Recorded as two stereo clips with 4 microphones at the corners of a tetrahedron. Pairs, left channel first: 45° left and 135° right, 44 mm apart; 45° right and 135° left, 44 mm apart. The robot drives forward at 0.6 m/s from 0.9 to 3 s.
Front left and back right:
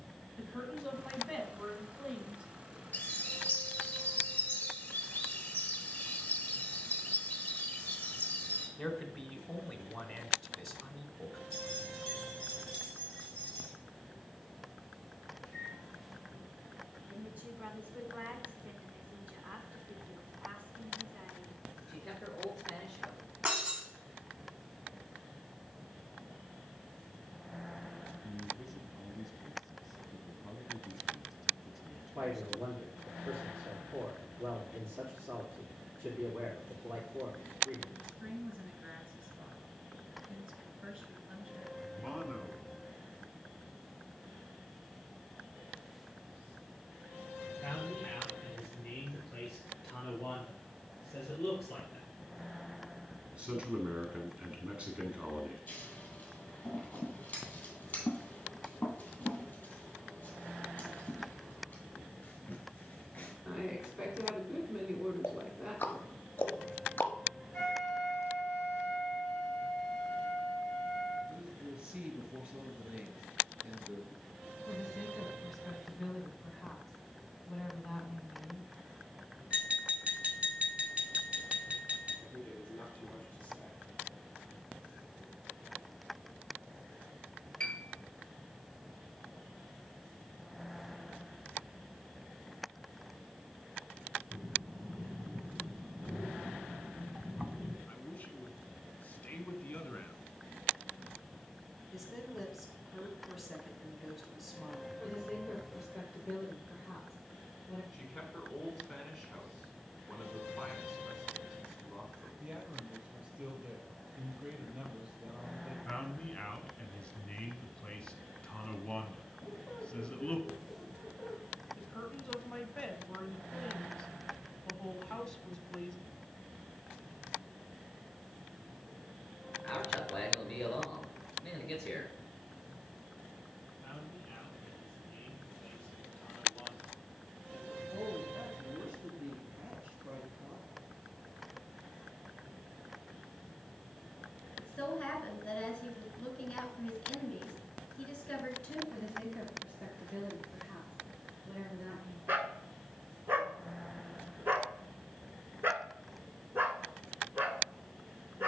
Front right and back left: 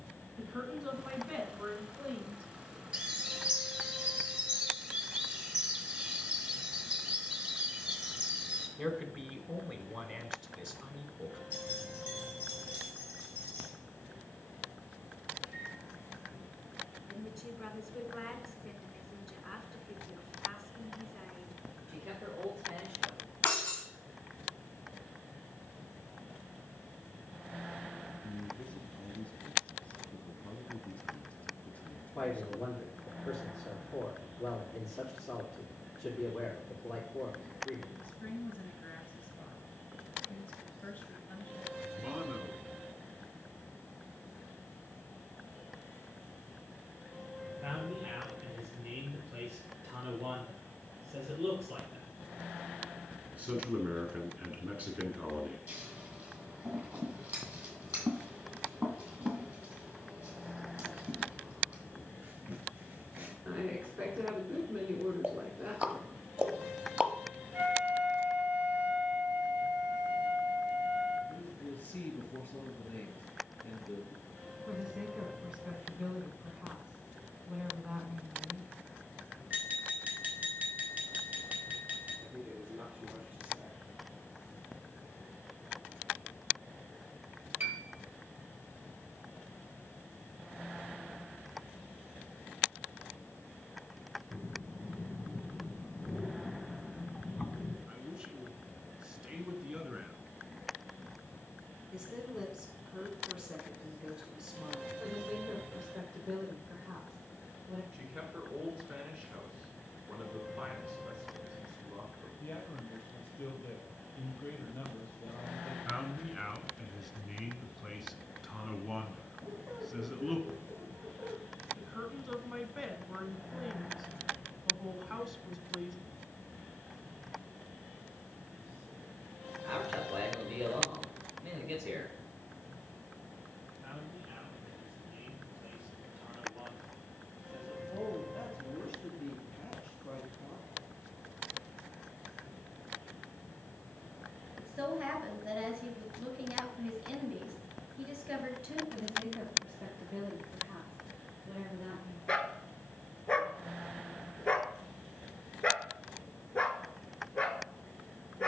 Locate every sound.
0.4 s a woman speaking: 145° left, 1.5 m; by 2.5 s 165° left, 2.0 m
2.9 s a bird: 80° left, 1.1 m; by 8.7 s 85° left, 1.1 m
8.8 s a man speaking: 120° left, 1.0 m
11.5 s keys jangling: 115° left, 4.5 m
15.4 s a microwave: 115° left, 5 m
17.1 s a woman speaking: 135° right, 1.6 m
21.9 s a man speaking: 125° left, 3 m
23.4 s breaking glass: 90° right, 3 m
28.2 s a man speaking: 60° right, 1.4 m
32.1 s a man speaking: 140° right, 4 m
38.0 s a woman speaking: 95° right, 2 m
41.9 s a man speaking: 145° left, 1.4 m
47.6 s a man speaking: 130° left, 3 m
53.3 s a man speaking: 170° left, 1.4 m
55.7 s scissors: 100° left, 2.5 m
61.8 s footsteps: 95° left, 3.5 m
63.5 s a woman speaking: 155° left, 1.4 m
65.2 s ticking: 80° left, 0.8 m
67.5 s a flute: 120° left, 4 m
71.3 s a man speaking: 90° right, 3 m
74.7 s a woman speaking: 120° left, 1.2 m
79.5 s tapping: 170° left, 1.5 m
82.2 s a man speaking: 95° left, 4 m
87.6 s a piano: 110° left, 1.8 m
94.3 s breathing: 100° right, 1.0 m
97.9 s a man speaking: 85° left, 1.4 m
101.9 s a woman speaking: 140° left, 1.1 m
105.0 s a woman speaking: 135° left, 5 m
107.9 s a man speaking: 135° left, 1.9 m
112.4 s a man speaking: 80° right, 3.5 m
115.8 s a man speaking: 55° left, 1.3 m
119.4 s a squeak: 125° left, 4 m
121.8 s a woman speaking: 85° left, 1.0 m
129.6 s a man speaking: 120° left, 3 m
133.8 s a man speaking: 105° left, 4 m
137.9 s a woman speaking: 100° right, 3 m
144.6 s a woman speaking: 105° left, 2.5 m
148.9 s a woman speaking: 165° left, 2.5 m
152.3 s a dog barking: 110° right, 0.9 m